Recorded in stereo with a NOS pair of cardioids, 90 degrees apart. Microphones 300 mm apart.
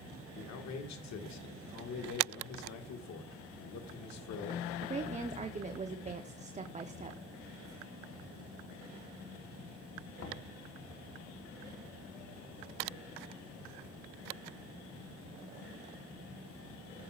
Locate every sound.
0.3 s a man speaking: 65° left, 1.8 m
4.8 s a woman speaking: 25° right, 0.9 m
10.2 s knocking: 70° left, 2 m